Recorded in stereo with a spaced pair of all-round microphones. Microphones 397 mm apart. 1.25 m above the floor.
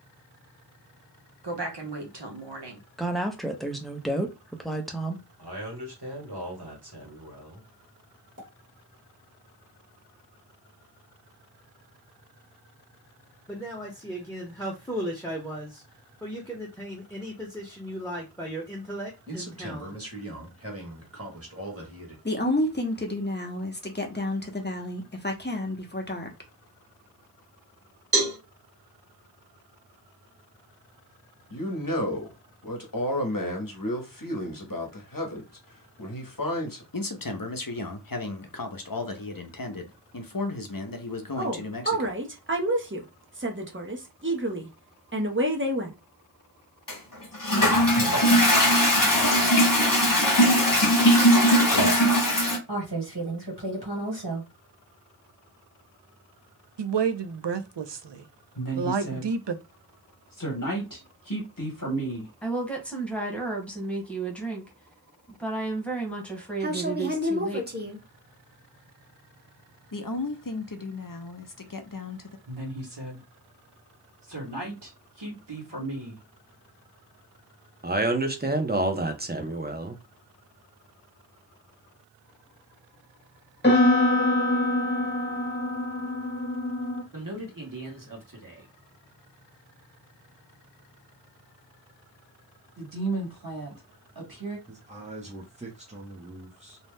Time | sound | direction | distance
1.4 | a woman speaking | 75° right (ahead or behind) | 1.0 m
3.0 | a woman speaking | centre (ahead or behind) | 0.6 m
5.4 | a man speaking | 70° right (ahead or behind) | 1.4 m
8.4 | a pop | 35° right (ahead or behind) | 1.1 m
13.5 | a man speaking | 5° left (ahead or behind) | 0.7 m
19.3 | a man speaking | 35° right (ahead or behind) | 1.3 m
22.2 | a woman speaking | 25° left (ahead or behind) | 0.6 m
28.1 | a cowbell | 60° right (ahead or behind) | 1.3 m
31.5 | a man speaking | 50° left (ahead or behind) | 0.9 m
36.9 | a man speaking | 55° left (ahead or behind) | 0.6 m
41.4 | a woman speaking | 30° right (ahead or behind) | 0.7 m
46.9 | a toilet flushing | 50° left (ahead or behind) | 1.0 m
52.7 | a woman speaking | 70° right (ahead or behind) | 1.5 m
56.8 | a woman speaking | 80° right | 0.5 m
58.5 | a woman speaking | 40° left (ahead or behind) | 0.9 m
62.4 | a woman speaking | 5° left (ahead or behind) | 0.9 m
66.6 | a woman speaking | 25° right (ahead or behind) | 0.9 m
69.9 | a woman speaking | 50° left (ahead or behind) | 0.5 m
72.5 | a woman speaking | 75° right (ahead or behind) | 1.2 m
77.8 | a man speaking | 25° right (ahead or behind) | 0.6 m
83.6 | a piano | 25° left (ahead or behind) | 1.0 m
87.1 | a man speaking | 50° right (ahead or behind) | 1.1 m
92.8 | a woman speaking | 55° right (ahead or behind) | 1.4 m
94.7 | a man speaking | 15° right (ahead or behind) | 0.7 m